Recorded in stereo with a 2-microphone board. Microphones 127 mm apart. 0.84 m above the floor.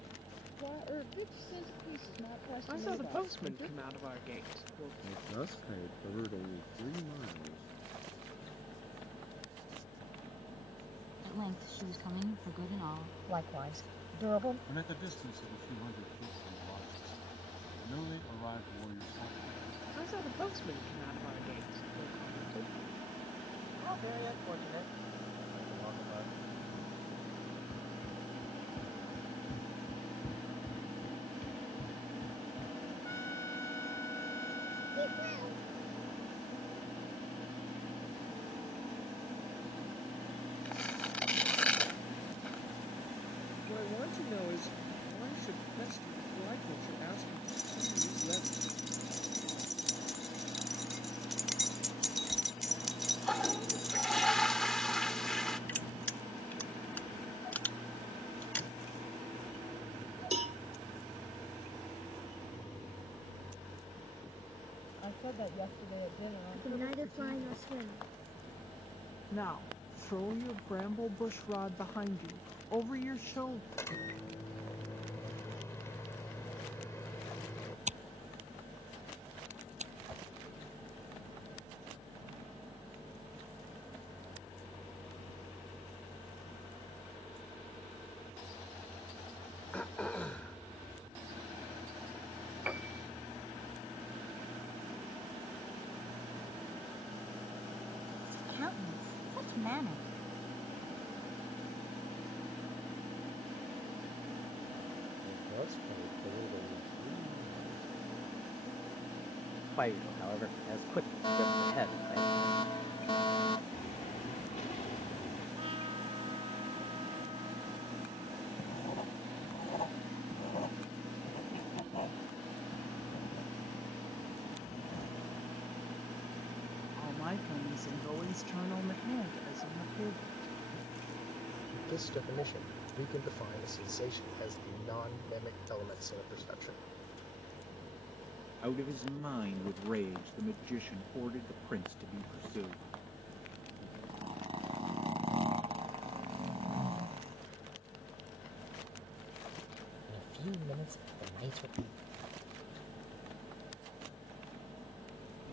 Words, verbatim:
Why, or fifty cents a piece is not priced in. I saw the postman come out of our gate. A bus ride covered only three miles. At length she was coming for good and all. Likewise, durable. When at the distance of a few hundred feet from the lodges, the newly arrived warriors halted. I saw the postman come out of our gate. They commented. How very unfortunate. Along the bus. What I want to know is why should Preston Flyculture ask me to send these letters? I said that yesterday at dinner. The night of flying Australia. Now, throw your bramble bush rod behind you, over your shoulder. Countenance, such manner. Fido, however, has quickly stripped the head of Titan. All my ponies and goings turn on the head as on the pivot. This definition, we can define a sensation as the non-mimic elements in a perception. Out of his mind with rage, the magician ordered the prince to be pursued. In a few minutes, the knights will be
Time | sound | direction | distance
0.6 | a woman speaking | 40° left (ahead or behind) | ?
2.7 | a woman speaking | 10° right (ahead or behind) | ?
5.0 | a man speaking | 35° left (ahead or behind) | ?
11.2 | a woman speaking | 35° right (ahead or behind) | ?
13.3 | a woman speaking | 30° right (ahead or behind) | ?
14.7 | a man speaking | 35° left (ahead or behind) | ?
19.9 | a woman speaking | 5° left (ahead or behind) | ?
23.8 | a man speaking | 30° right (ahead or behind) | ?
27.7 | running footsteps | 80° left | ?
33.0 | a trumpet | 20° left (ahead or behind) | ?
35.0 | a child speaking | 55° right (ahead or behind) | ?
40.6 | tearing paper | 10° left (ahead or behind) | ?
43.7 | a man speaking | 25° left (ahead or behind) | ?
47.5 | keys jangling | centre (ahead or behind) | ?
53.3 | a toilet flushing | 5° left (ahead or behind) | ?
55.7 | crushing | 15° left (ahead or behind) | ?
60.3 | a cowbell | 55° right (ahead or behind) | ?
65.0 | a woman speaking | 40° left (ahead or behind) | ?
66.5 | a woman speaking | 20° right (ahead or behind) | ?
69.3 | a woman speaking | 20° left (ahead or behind) | ?
73.7 | a microwave | 20° left (ahead or behind) | ?
77.9 | scissors | 65° right (ahead or behind) | ?
80.1 | a whoosh | centre (ahead or behind) | ?
89.7 | throat clearing | 10° left (ahead or behind) | ?
92.7 | a piano | 10° right (ahead or behind) | ?
98.2 | a woman speaking | 15° right (ahead or behind) | ?
105.2 | a man speaking | 70° right (ahead or behind) | ?
109.8 | a man speaking | 15° left (ahead or behind) | ?
111.2 | a fire alarm | 40° left (ahead or behind) | ?
113.7 | an explosion | 65° left (ahead or behind) | ?
115.6 | a trumpet | 45° right (ahead or behind) | ?
118.6 | writing | 65° left (ahead or behind) | ?
127.0 | a woman speaking | centre (ahead or behind) | ?
131.7 | a man speaking | 35° left (ahead or behind) | ?
138.6 | a man speaking | 15° right (ahead or behind) | ?
144.1 | a zipper | 50° right (ahead or behind) | ?
150.1 | a man speaking | 50° right (ahead or behind) | ?
151.8 | an explosion | 70° right (ahead or behind) | ?